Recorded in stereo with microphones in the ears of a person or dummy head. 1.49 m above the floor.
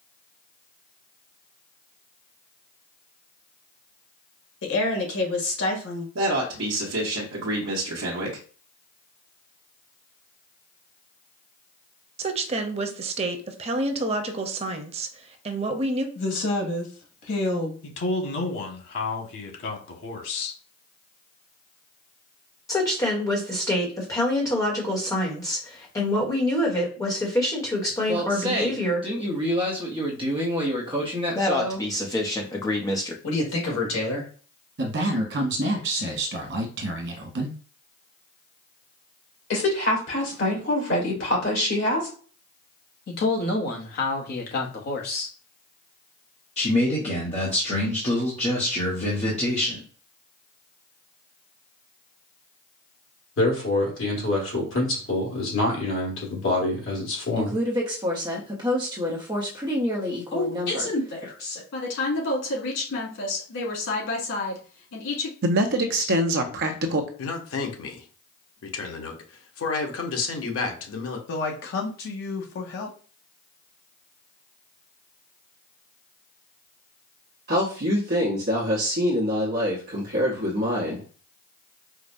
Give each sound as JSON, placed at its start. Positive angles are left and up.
{"t": 4.6, "sound": "a woman speaking", "side_deg": 75, "distance_m": 1.3}
{"t": 6.2, "sound": "a man speaking", "side_deg": -70, "distance_m": 0.9}
{"t": 12.2, "sound": "a woman speaking", "side_deg": -40, "distance_m": 0.6}
{"t": 16.1, "sound": "a woman speaking", "side_deg": 75, "distance_m": 1.8}
{"t": 17.8, "sound": "a man speaking", "side_deg": 65, "distance_m": 1.4}
{"t": 22.7, "sound": "a woman speaking", "side_deg": 25, "distance_m": 1.1}
{"t": 28.1, "sound": "a man speaking", "side_deg": -20, "distance_m": 0.8}
{"t": 31.4, "sound": "a man speaking", "side_deg": 20, "distance_m": 0.6}
{"t": 33.2, "sound": "a man speaking", "side_deg": 80, "distance_m": 1.7}
{"t": 34.8, "sound": "a man speaking", "side_deg": -70, "distance_m": 1.4}
{"t": 39.5, "sound": "a woman speaking", "side_deg": 80, "distance_m": 2.5}
{"t": 43.1, "sound": "a man speaking", "side_deg": 55, "distance_m": 0.9}
{"t": 46.6, "sound": "a man speaking", "side_deg": 35, "distance_m": 1.1}
{"t": 53.4, "sound": "a man speaking", "side_deg": 75, "distance_m": 1.7}
{"t": 57.4, "sound": "a woman speaking", "side_deg": -15, "distance_m": 0.8}
{"t": 60.3, "sound": "a woman speaking", "side_deg": 60, "distance_m": 1.5}
{"t": 61.7, "sound": "a woman speaking", "side_deg": 75, "distance_m": 2.5}
{"t": 65.4, "sound": "a man speaking", "side_deg": -50, "distance_m": 0.5}
{"t": 67.2, "sound": "a man speaking", "side_deg": 75, "distance_m": 0.9}
{"t": 71.3, "sound": "a man speaking", "side_deg": 65, "distance_m": 0.9}
{"t": 77.5, "sound": "a man speaking", "side_deg": -45, "distance_m": 1.0}